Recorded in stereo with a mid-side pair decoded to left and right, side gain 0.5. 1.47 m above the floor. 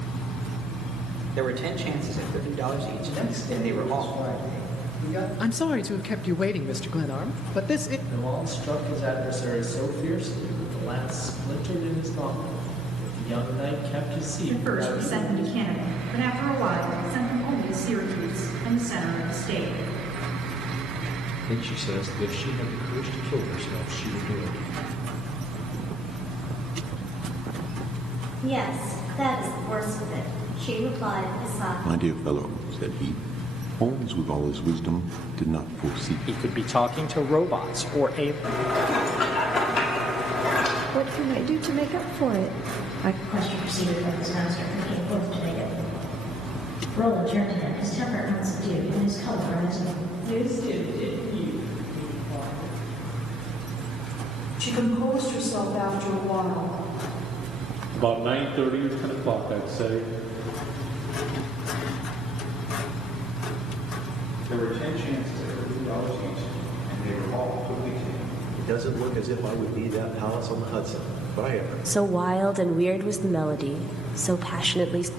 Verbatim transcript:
There were ten chances at fifty dollars each, and they were all Friday. I'm sorry to have kept you waiting, Mister Glenarm, but this... It Nawal struck his adversary so fiercely that the lance splintered in his gauntlet. The young knight kept his seat. At first, we sent them to Canada, but after a while, we sent them only to Syracuse, in the center of the state. Then she says that if she had the courage to kill herself, she would do it. Yes, that is the worst of it. She replied, aside. My dear fellow, said he, Holmes, with all his wisdom, did not foresee. He could be talking to robots or aliens. What can I do to make up for it? I question proceeded from his master and came forth to make it. Roland turned to him, his temper unsubdued, and his color rising. Yes, did, did you? She composed herself after a while. About nine thirty or ten o'clock, I'd say. There were ten chances at fifty dollars each, and they were all quickly taken. It doesn't look as if I would need that palace on the Hudson, but I am. So wild and weird was the melody, so passionately...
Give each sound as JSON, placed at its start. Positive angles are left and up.
{"t": 1.4, "sound": "a man speaking", "azimuth_deg": -65, "distance_m": 1.8}
{"t": 3.1, "sound": "a man speaking", "azimuth_deg": 55, "distance_m": 3.0}
{"t": 5.4, "sound": "a man speaking", "azimuth_deg": 40, "distance_m": 0.5}
{"t": 8.1, "sound": "a man speaking", "azimuth_deg": 25, "distance_m": 3.5}
{"t": 14.5, "sound": "a woman speaking", "azimuth_deg": -70, "distance_m": 4.5}
{"t": 21.5, "sound": "a man speaking", "azimuth_deg": 40, "distance_m": 1.7}
{"t": 28.4, "sound": "a woman speaking", "azimuth_deg": 0, "distance_m": 2.5}
{"t": 31.9, "sound": "a man speaking", "azimuth_deg": -30, "distance_m": 0.8}
{"t": 36.3, "sound": "a man speaking", "azimuth_deg": 20, "distance_m": 0.7}
{"t": 38.4, "sound": "dishes clattering", "azimuth_deg": 50, "distance_m": 2.0}
{"t": 40.9, "sound": "a woman speaking", "azimuth_deg": -55, "distance_m": 1.0}
{"t": 43.2, "sound": "a woman speaking", "azimuth_deg": 50, "distance_m": 5.5}
{"t": 50.2, "sound": "a woman speaking", "azimuth_deg": 65, "distance_m": 3.5}
{"t": 54.6, "sound": "a woman speaking", "azimuth_deg": 65, "distance_m": 3.0}
{"t": 58.0, "sound": "a man speaking", "azimuth_deg": -50, "distance_m": 1.0}
{"t": 64.5, "sound": "a man speaking", "azimuth_deg": 55, "distance_m": 5.0}
{"t": 68.6, "sound": "a man speaking", "azimuth_deg": -65, "distance_m": 1.7}
{"t": 71.9, "sound": "a woman speaking", "azimuth_deg": -5, "distance_m": 0.7}